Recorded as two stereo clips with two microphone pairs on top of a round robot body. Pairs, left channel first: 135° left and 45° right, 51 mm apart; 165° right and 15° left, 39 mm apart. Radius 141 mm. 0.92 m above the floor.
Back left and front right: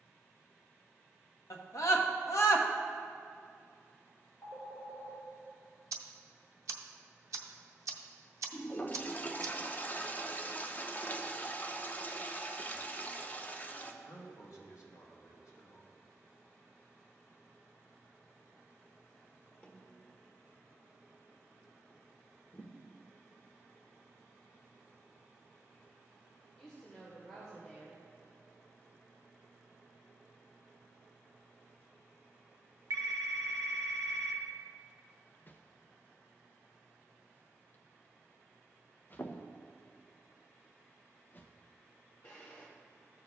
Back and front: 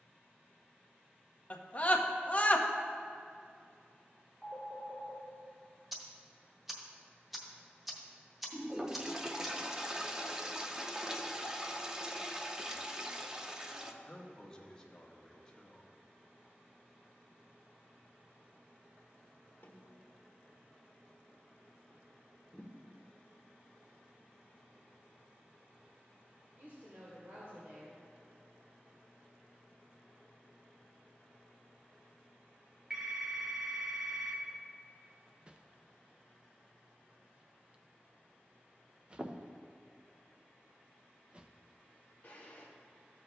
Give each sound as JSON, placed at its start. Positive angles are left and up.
{"t": 1.5, "sound": "a scream", "azimuth_deg": 145, "distance_m": 1.1}
{"t": 4.4, "sound": "a phone ringing", "azimuth_deg": 115, "distance_m": 2.5}
{"t": 5.9, "sound": "ticking", "azimuth_deg": -70, "distance_m": 0.6}
{"t": 8.5, "sound": "a toilet flushing", "azimuth_deg": 90, "distance_m": 1.0}
{"t": 14.0, "sound": "a man speaking", "azimuth_deg": 120, "distance_m": 2.0}
{"t": 19.6, "sound": "a snare drum", "azimuth_deg": -165, "distance_m": 1.6}
{"t": 22.5, "sound": "a thud", "azimuth_deg": 120, "distance_m": 0.8}
{"t": 26.6, "sound": "a woman speaking", "azimuth_deg": 55, "distance_m": 2.0}
{"t": 32.9, "sound": "a phone ringing", "azimuth_deg": -60, "distance_m": 0.7}
{"t": 35.5, "sound": "a whoosh", "azimuth_deg": 80, "distance_m": 0.7}
{"t": 42.2, "sound": "a drawer", "azimuth_deg": 155, "distance_m": 1.2}